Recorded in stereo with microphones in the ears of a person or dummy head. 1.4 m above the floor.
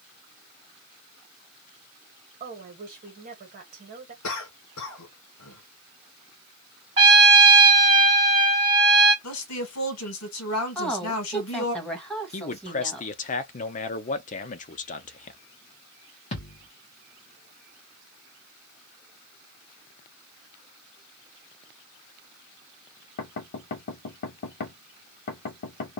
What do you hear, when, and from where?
2.4 s a woman speaking: 45° right (ahead or behind), 1.3 m
4.2 s a cough: 85° left, 1.8 m
7.0 s a trumpet: 25° right (ahead or behind), 0.8 m
9.2 s a woman speaking: 80° left, 1.9 m
10.8 s a woman speaking: 5° left (ahead or behind), 1.4 m
12.3 s a man speaking: 35° left (ahead or behind), 0.5 m
16.3 s a thud: 35° left (ahead or behind), 1.0 m
23.2 s knocking: 50° left (ahead or behind), 1.0 m